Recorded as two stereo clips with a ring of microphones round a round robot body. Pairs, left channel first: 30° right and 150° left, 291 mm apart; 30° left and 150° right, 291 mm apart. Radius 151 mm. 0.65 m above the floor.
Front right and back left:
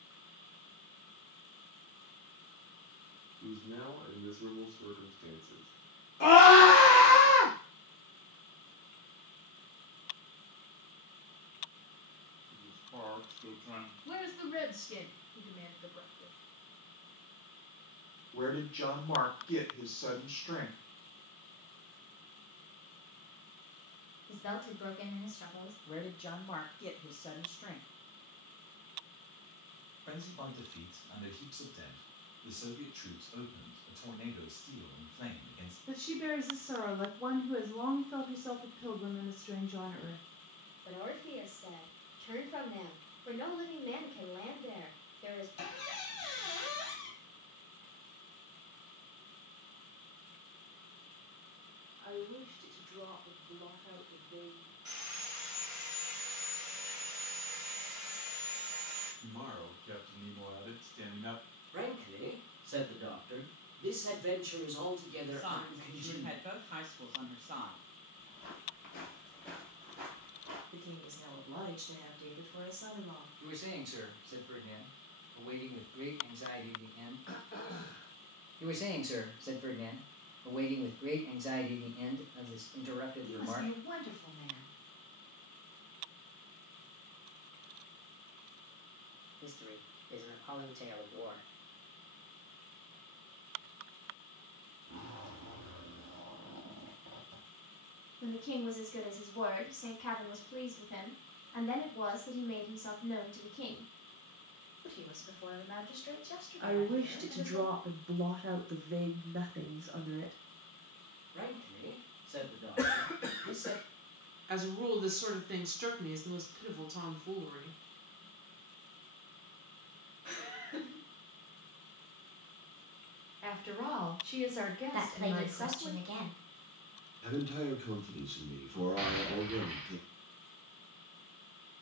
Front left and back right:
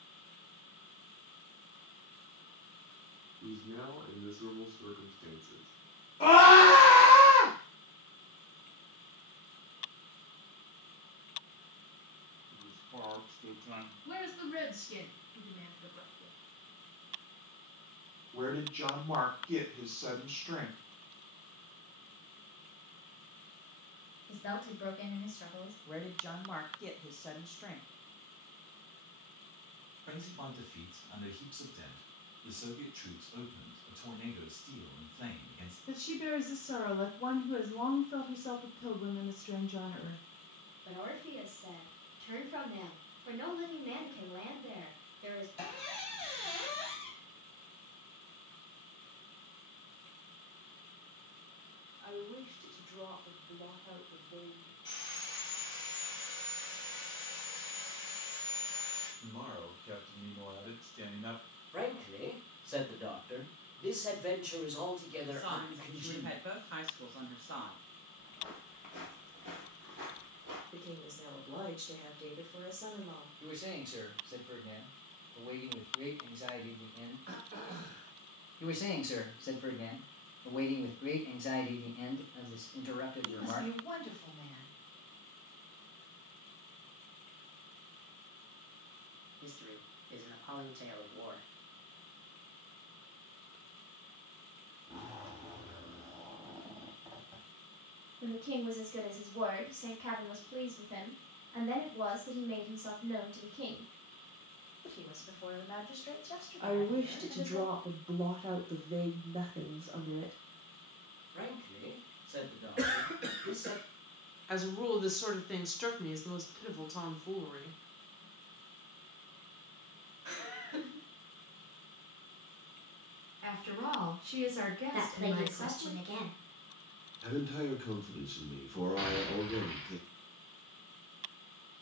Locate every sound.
3.4 s a man speaking: 105° right, 1.5 m
6.2 s a scream: 30° right, 0.9 m
12.5 s a man speaking: 130° right, 0.6 m
14.1 s a woman speaking: 15° right, 1.4 m
18.3 s a man speaking: 90° right, 1.2 m
24.3 s a woman speaking: 10° right, 0.7 m
25.9 s a man speaking: 55° right, 0.5 m
30.1 s a man speaking: 100° right, 1.5 m
35.9 s a woman speaking: 55° left, 0.6 m
40.9 s a woman speaking: 100° right, 1.3 m
45.6 s a squeak: 35° right, 1.0 m
52.0 s a woman speaking: 175° left, 1.3 m
54.9 s sawing: 90° left, 1.0 m
59.2 s a man speaking: 140° left, 1.0 m
61.7 s a man speaking: 125° left, 0.8 m
65.3 s a woman speaking: 155° right, 0.6 m
68.2 s footsteps: 50° right, 1.1 m; by 70.6 s 170° left, 0.9 m
70.7 s a woman speaking: 140° left, 0.8 m
73.4 s a man speaking: 140° left, 0.8 m
77.3 s throat clearing: 90° right, 0.6 m
78.6 s a man speaking: 75° left, 0.6 m
83.2 s a woman speaking: 40° right, 1.1 m
89.4 s a man speaking: 135° right, 0.8 m
94.9 s a zipper: 135° left, 0.5 m
98.2 s a woman speaking: 95° right, 1.5 m
104.8 s a woman speaking: 25° right, 1.2 m
106.6 s a woman speaking: 155° left, 0.5 m
111.3 s a man speaking: straight behind, 1.0 m
112.8 s a cough: 110° right, 0.8 m
114.5 s a woman speaking: 120° left, 0.6 m
120.2 s laughter: 150° right, 1.2 m
123.4 s a woman speaking: 125° right, 1.0 m
124.9 s a woman speaking: 175° left, 0.7 m
127.2 s a man speaking: 150° left, 0.8 m
129.0 s an explosion: 175° left, 0.7 m